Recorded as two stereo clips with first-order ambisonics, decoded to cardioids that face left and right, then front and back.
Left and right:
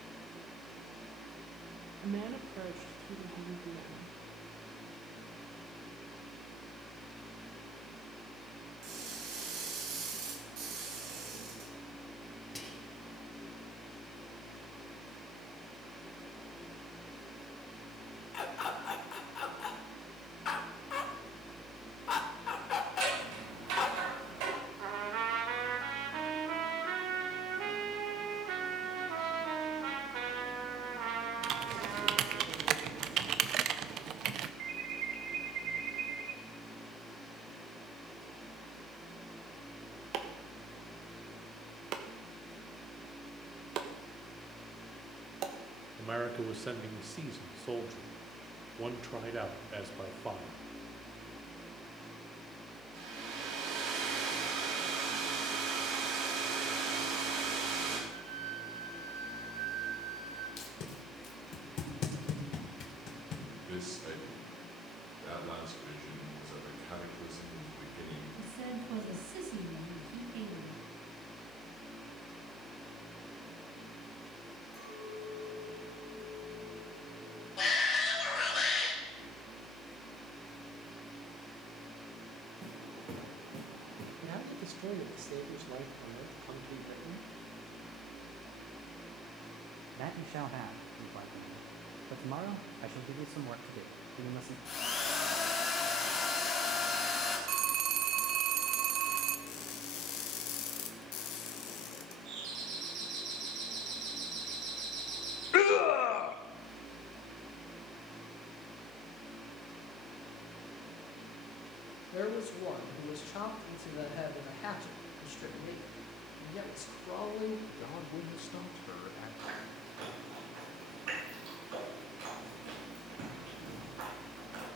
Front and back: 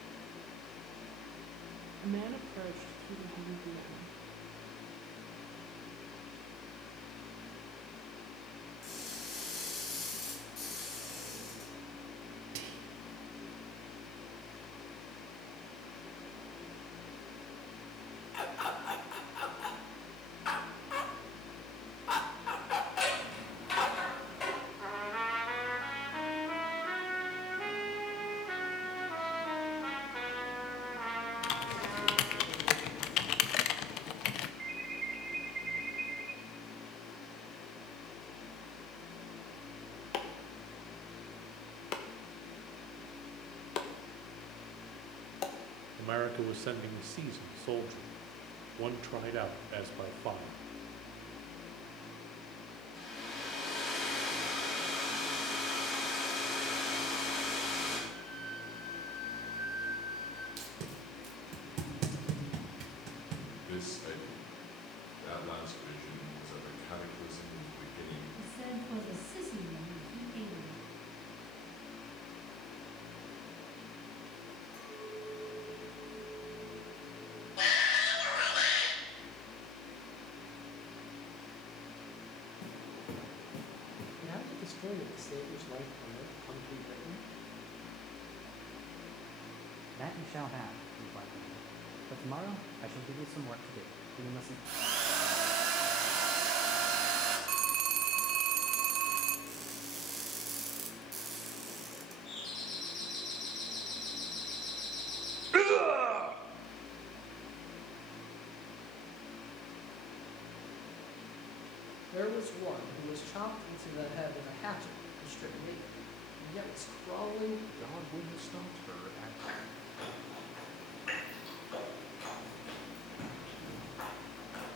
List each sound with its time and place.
2.0 s a woman speaking: 145° right, 0.9 m
8.8 s crushing: 55° right, 8.5 m
12.6 s whispering: 170° left, 1.7 m
18.3 s a dog barking: 45° left, 1.5 m
23.0 s scissors: 70° right, 6.5 m
24.8 s a trumpet: 90° right, 1.8 m
31.4 s typing on a keyboard: 40° right, 0.7 m
34.6 s an alarm: 110° right, 1.6 m
40.1 s chopping: 45° right, 1.3 m
46.0 s a man speaking: 170° right, 1.1 m
52.9 s a hair dryer: 55° right, 4.5 m
58.1 s a flute: 70° right, 9 m
60.6 s tape being pulled: 130° left, 3 m
63.5 s a man speaking: 25° right, 4 m
68.4 s a woman speaking: 95° right, 3.5 m
74.7 s a clink: 5° right, 5 m
77.6 s a shout: 25° left, 2.5 m
82.6 s footsteps: 20° right, 5.5 m; by 84.1 s 35° right, 5.5 m
84.2 s a man speaking: 70° right, 1.7 m
90.0 s a man speaking: 105° right, 0.8 m
94.7 s a drill: 150° left, 4.5 m
97.5 s a phone ringing: 135° right, 0.8 m
99.5 s crushing: 100° left, 1.7 m
102.2 s a doorbell: 55° right, 9 m
105.5 s a scream: 115° left, 1.2 m
112.1 s a man speaking: 45° left, 2 m
117.7 s a man speaking: 100° left, 1.5 m
119.4 s chewing: 60° right, 8 m